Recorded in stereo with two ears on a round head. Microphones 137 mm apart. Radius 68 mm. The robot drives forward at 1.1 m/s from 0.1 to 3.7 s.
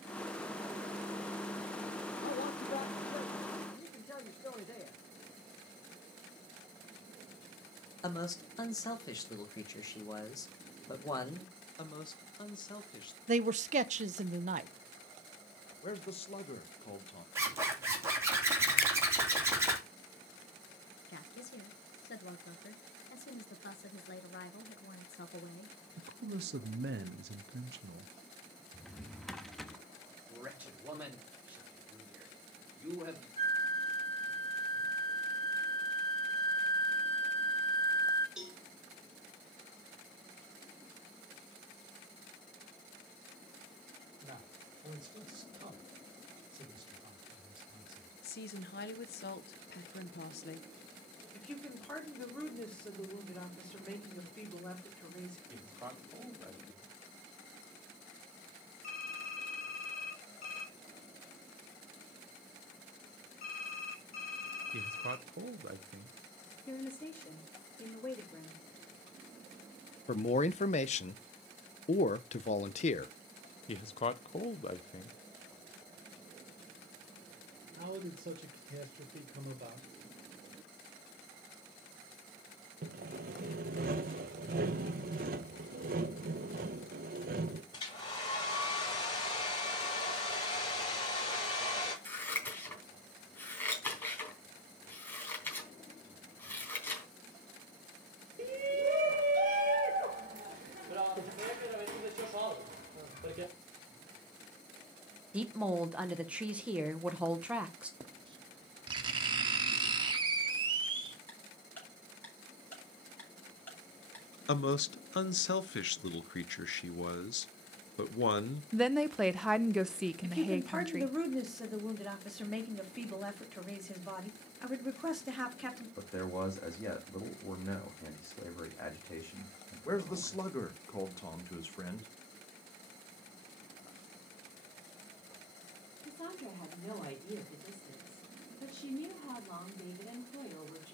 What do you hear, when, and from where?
2.2 s a man speaking: 65° left (ahead or behind), 0.5 m; by 5.0 s 15° left (ahead or behind), 1.7 m
8.0 s a man speaking: 25° left (ahead or behind), 1.7 m
11.8 s a man speaking: 30° left (ahead or behind), 1.3 m
13.3 s a man speaking: 50° right (ahead or behind), 0.7 m
15.8 s a man speaking: 40° left (ahead or behind), 1.1 m
17.4 s a zipper: 20° right (ahead or behind), 3 m
18.8 s a finger snap: 60° left (ahead or behind), 0.7 m
21.1 s a woman speaking: 75° left (ahead or behind), 1.8 m
26.0 s a man speaking: 75° right (ahead or behind), 0.7 m
28.7 s a drawer: centre (ahead or behind), 0.9 m
30.3 s a man speaking: 10° right (ahead or behind), 4 m
33.4 s a flute: 35° left (ahead or behind), 2 m
38.4 s a cowbell: 5° right (ahead or behind), 4 m
44.2 s a man speaking: 30° right (ahead or behind), 3.5 m
48.2 s a woman speaking: 70° left (ahead or behind), 1.3 m
51.3 s a woman speaking: 5° left (ahead or behind), 5 m
55.5 s a man speaking: 15° right (ahead or behind), 4.5 m
58.8 s typing on a keyboard: 50° left (ahead or behind), 2.5 m
64.7 s a man speaking: 75° right (ahead or behind), 0.9 m
66.7 s a woman speaking: 15° left (ahead or behind), 3 m
70.1 s a man speaking: 45° left (ahead or behind), 0.6 m
73.7 s a man speaking: 40° left (ahead or behind), 0.8 m
77.8 s a man speaking: 60° right (ahead or behind), 1.9 m
82.8 s sawing: 60° right (ahead or behind), 0.8 m
87.7 s a hair dryer: 30° left (ahead or behind), 5 m
92.0 s scissors: 15° left (ahead or behind), 3.5 m
98.4 s a shout: 55° right (ahead or behind), 2 m
105.3 s a woman speaking: 10° right (ahead or behind), 1.1 m
108.0 s writing: 30° right (ahead or behind), 1.3 m
111.3 s ticking: 10° left (ahead or behind), 4.5 m
114.5 s a man speaking: 85° left, 0.6 m
118.7 s a woman speaking: 5° right (ahead or behind), 0.7 m
120.2 s a woman speaking: 5° right (ahead or behind), 2.5 m
126.0 s a man speaking: 20° left (ahead or behind), 2.5 m
129.8 s a man speaking: 20° left (ahead or behind), 1.5 m
136.0 s a woman speaking: 20° left (ahead or behind), 3 m